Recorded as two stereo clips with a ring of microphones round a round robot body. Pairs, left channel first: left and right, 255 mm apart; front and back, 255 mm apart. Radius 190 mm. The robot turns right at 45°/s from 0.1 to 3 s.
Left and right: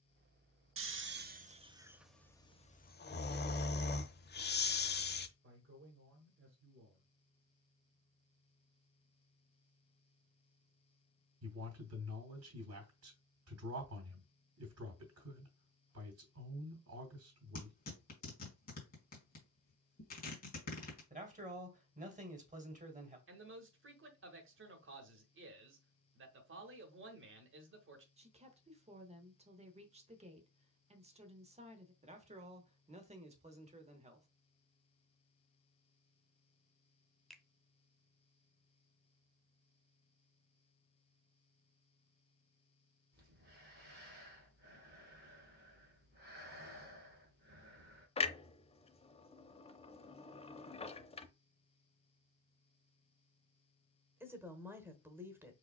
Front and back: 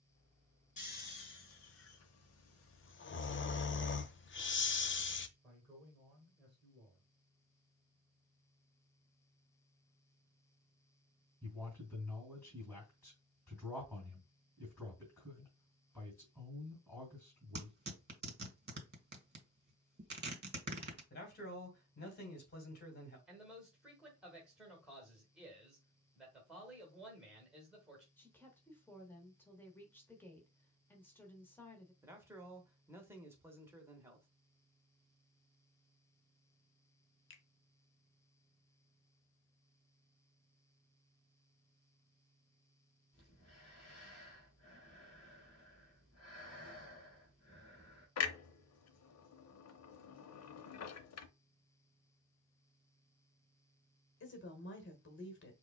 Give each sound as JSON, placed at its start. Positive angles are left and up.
{"t": 0.8, "sound": "snoring", "azimuth_deg": -60, "distance_m": 0.7}
{"t": 5.4, "sound": "a man speaking", "azimuth_deg": -90, "distance_m": 1.5}
{"t": 11.4, "sound": "a man speaking", "azimuth_deg": -80, "distance_m": 2.5}
{"t": 17.6, "sound": "tearing paper", "azimuth_deg": 140, "distance_m": 1.8}
{"t": 21.1, "sound": "a man speaking", "azimuth_deg": -35, "distance_m": 1.9}
{"t": 23.3, "sound": "a man speaking", "azimuth_deg": -95, "distance_m": 1.3}
{"t": 28.2, "sound": "a woman speaking", "azimuth_deg": -70, "distance_m": 0.9}
{"t": 32.0, "sound": "a man speaking", "azimuth_deg": -110, "distance_m": 0.9}
{"t": 37.3, "sound": "a finger snap", "azimuth_deg": 0, "distance_m": 0.9}
{"t": 43.1, "sound": "breathing", "azimuth_deg": -60, "distance_m": 2.0}
{"t": 48.2, "sound": "a clunk", "azimuth_deg": 20, "distance_m": 0.7}
{"t": 54.2, "sound": "a woman speaking", "azimuth_deg": -10, "distance_m": 1.3}